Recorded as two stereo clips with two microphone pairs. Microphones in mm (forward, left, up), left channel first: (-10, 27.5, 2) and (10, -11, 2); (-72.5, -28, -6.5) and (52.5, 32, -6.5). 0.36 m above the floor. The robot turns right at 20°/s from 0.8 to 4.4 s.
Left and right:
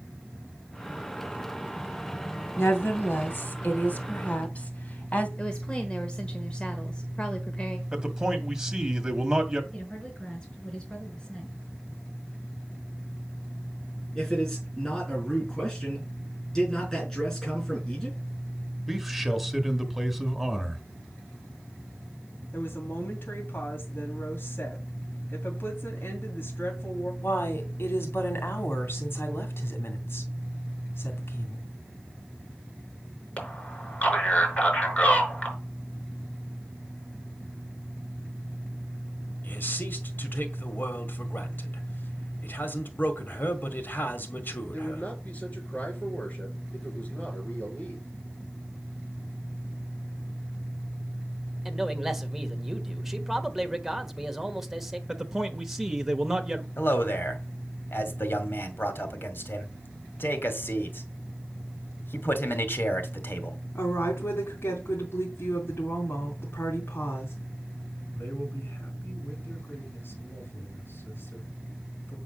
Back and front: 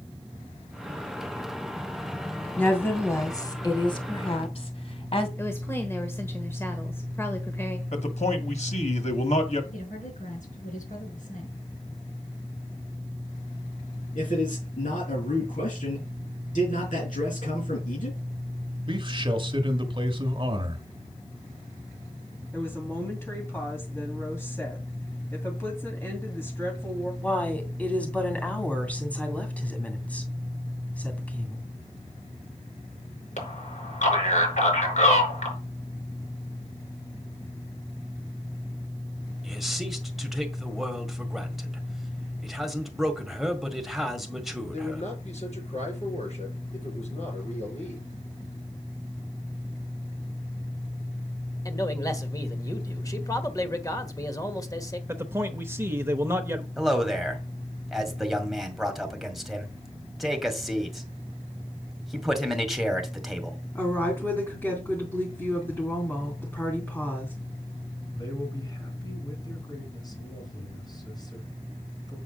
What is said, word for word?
Nevertheless, it is perhaps, as it was plain they were cinching their saddles, probably preparing. At the point we see, they will not yet. He had hardly grasped what his brother was saying. If it is not a rude question, did not that dress come from Egypt? Beef shall sit in the place of honor. There was a momentary pause, then Rose said, "If it puts an end to this dreadful war..." "Why, it is but an hour since I left his eminence," said the king. "Clear, touch and go." He has ceased to take the world for granted. It hasn't broken her, but it has matured her. It would not be such a cry for worship if it was not a real need. And knowing less of me than you do, she probably regards me as almost as sick. At the point we see, they will not yet... "Hello there," as the young man brought up against him. "Take a seat." He put him in a chair at the table. Arrived where they could get a good oblique view of the Duomo, the party paused. "They will be happy with their greatness and loveliness, sister."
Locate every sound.
2.6 s a woman speaking: 130° left, 2.5 m; by 5.3 s 165° left, 2.5 m
5.4 s a woman speaking: 155° left, 1.4 m
7.9 s a man speaking: 140° right, 1.7 m
9.7 s a woman speaking: 175° right, 5 m
14.2 s a man speaking: 165° right, 4.5 m
18.9 s a man speaking: 20° left, 1.5 m
22.5 s a woman speaking: 135° left, 2 m
27.2 s a woman speaking: 125° left, 2.5 m
33.4 s a man speaking: straight behind, 5.5 m
39.4 s a man speaking: 115° left, 1.9 m
44.7 s a man speaking: 170° left, 5 m
51.6 s a man speaking: 140° right, 1.3 m
55.1 s a man speaking: 5° right, 0.9 m
56.8 s a man speaking: 115° left, 1.9 m
63.8 s a woman speaking: 130° left, 3 m
68.1 s a man speaking: 145° left, 4 m